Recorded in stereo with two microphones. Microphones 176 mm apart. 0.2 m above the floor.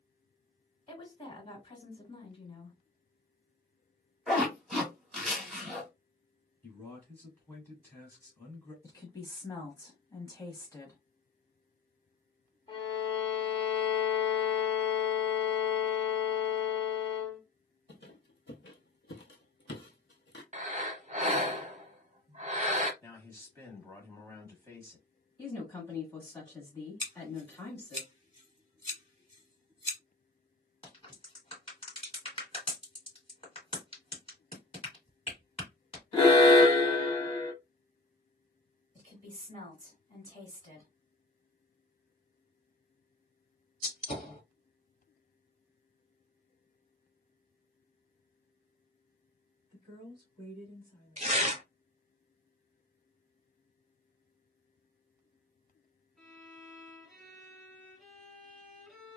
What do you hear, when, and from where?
0.9 s a woman speaking: 30° left (ahead or behind), 1.8 m
4.3 s a zipper: centre (ahead or behind), 1.6 m
6.6 s a man speaking: 10° left (ahead or behind), 1.6 m
8.8 s a woman speaking: 20° left (ahead or behind), 1.0 m
12.7 s a violin: 25° left (ahead or behind), 0.7 m
17.9 s a squeak: 85° left, 0.7 m
20.5 s breathing: 40° right (ahead or behind), 0.5 m
23.0 s a man speaking: 15° left (ahead or behind), 1.0 m
25.4 s a woman speaking: 15° left (ahead or behind), 1.2 m
27.0 s scissors: 30° right (ahead or behind), 1.0 m
30.8 s a crack: 35° left (ahead or behind), 1.5 m
36.1 s an alarm: 30° left (ahead or behind), 0.9 m
39.0 s a woman speaking: 25° left (ahead or behind), 1.9 m
43.8 s a gunshot: 40° left (ahead or behind), 1.1 m
49.7 s a woman speaking: 25° left (ahead or behind), 1.7 m
51.2 s tearing paper: 40° right (ahead or behind), 0.5 m
56.2 s a violin: centre (ahead or behind), 1.3 m